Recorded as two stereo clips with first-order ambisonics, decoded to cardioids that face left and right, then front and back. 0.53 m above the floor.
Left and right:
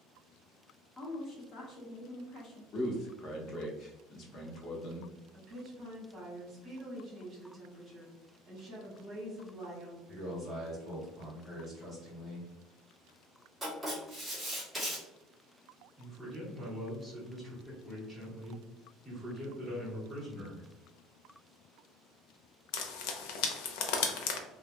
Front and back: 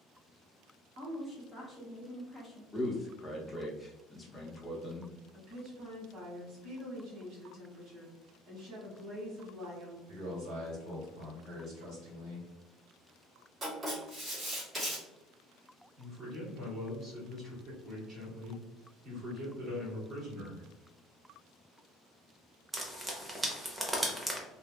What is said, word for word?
Almost she thought she made an impression. Ruth, cried Drake, and sprang toward them. A pitch-pine fire speedily changed the temperature and shed a blaze of light on the girl's eyes dwelt upon hers trustingly. You forget, my love, said Mister Pickwick gently. You forget that I am a prisoner.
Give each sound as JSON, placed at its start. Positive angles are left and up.
{"t": 1.0, "sound": "a woman speaking", "azimuth_deg": 90, "distance_m": 0.7}
{"t": 2.7, "sound": "a man speaking", "azimuth_deg": 75, "distance_m": 0.8}
{"t": 5.3, "sound": "a woman speaking", "azimuth_deg": -155, "distance_m": 1.4}
{"t": 10.1, "sound": "a man speaking", "azimuth_deg": -170, "distance_m": 1.7}
{"t": 13.6, "sound": "writing", "azimuth_deg": -175, "distance_m": 1.3}
{"t": 16.0, "sound": "a man speaking", "azimuth_deg": -175, "distance_m": 1.3}
{"t": 22.7, "sound": "frying", "azimuth_deg": 100, "distance_m": 0.5}